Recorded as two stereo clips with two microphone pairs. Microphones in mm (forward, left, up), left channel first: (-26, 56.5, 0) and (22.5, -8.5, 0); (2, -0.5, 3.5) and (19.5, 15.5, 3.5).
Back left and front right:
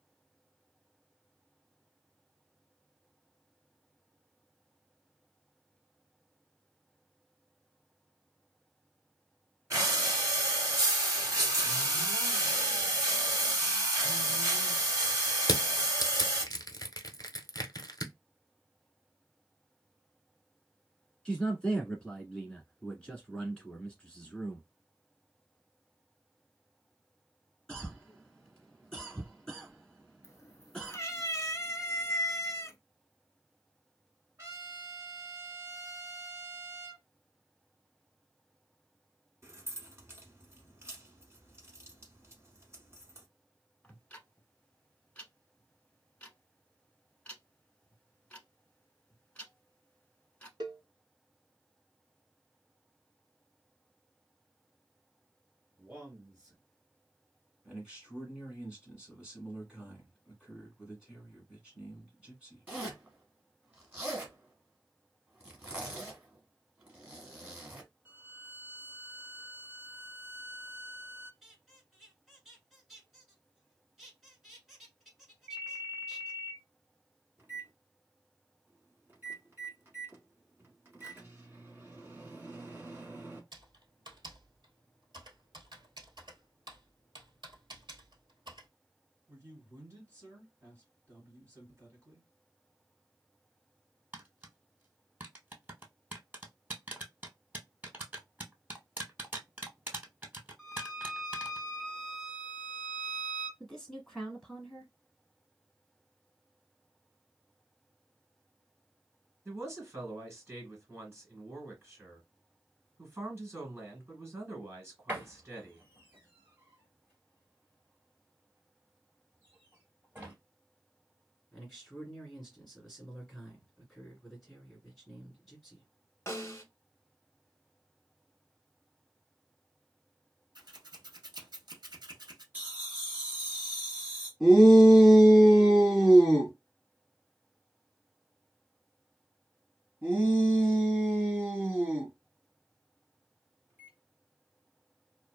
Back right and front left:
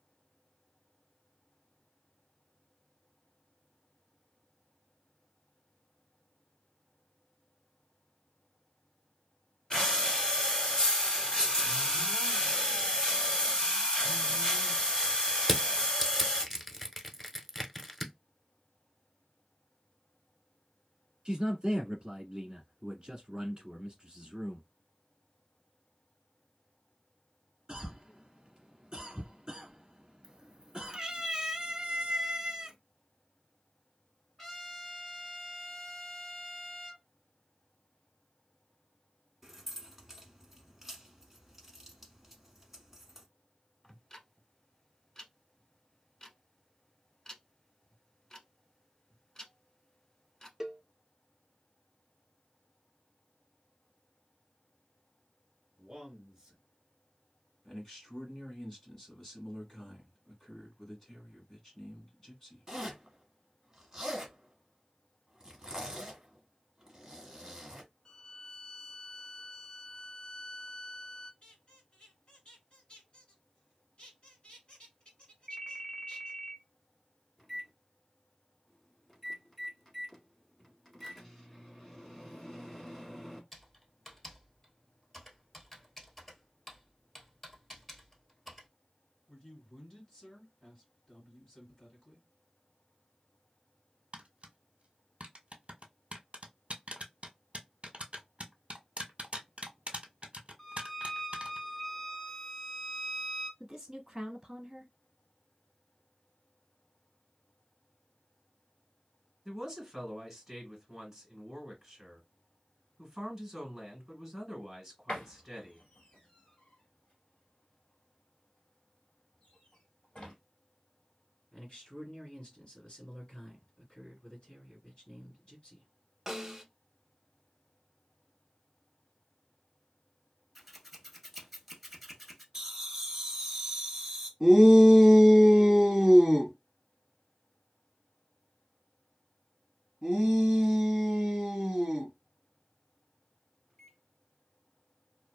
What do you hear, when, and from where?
9.7 s breathing: 90° right, 2.0 m
15.4 s crushing: 135° left, 0.6 m
21.2 s a man speaking: 50° left, 1.2 m
27.7 s a cough: 45° left, 1.3 m
30.2 s a cat meowing: 90° left, 0.6 m
34.4 s a trumpet: 75° right, 1.5 m
39.4 s keys jangling: 30° right, 0.9 m
43.8 s ticking: 175° right, 0.8 m
50.6 s a cowbell: 30° right, 0.7 m
55.8 s a man speaking: 30° right, 1.6 m
57.6 s a man speaking: 115° right, 1.7 m
62.7 s a zipper: straight ahead, 1.7 m
68.0 s a violin: 100° right, 0.6 m
71.4 s a squeak: 140° right, 1.2 m
75.5 s a ringtone: 55° right, 0.5 m
77.4 s a microwave: 70° right, 0.9 m
83.5 s typing on a keyboard: 55° right, 1.1 m
89.3 s a man speaking: 90° right, 2 m
94.1 s tapping: 15° left, 0.9 m
100.6 s a violin: 145° right, 1.3 m
103.6 s a woman speaking: 40° left, 1.2 m
109.5 s a man speaking: 35° right, 1.8 m
115.1 s a door slam: 115° right, 1.6 m
121.5 s a man speaking: 135° right, 2.0 m
126.3 s a snare drum: 110° left, 0.8 m
130.6 s scissors: 50° right, 1.1 m
132.5 s laughter: 15° right, 1.2 m
134.4 s a shout: 30° left, 1.4 m
140.0 s a shout: 5° right, 1.5 m
143.7 s a microwave: 95° right, 1.0 m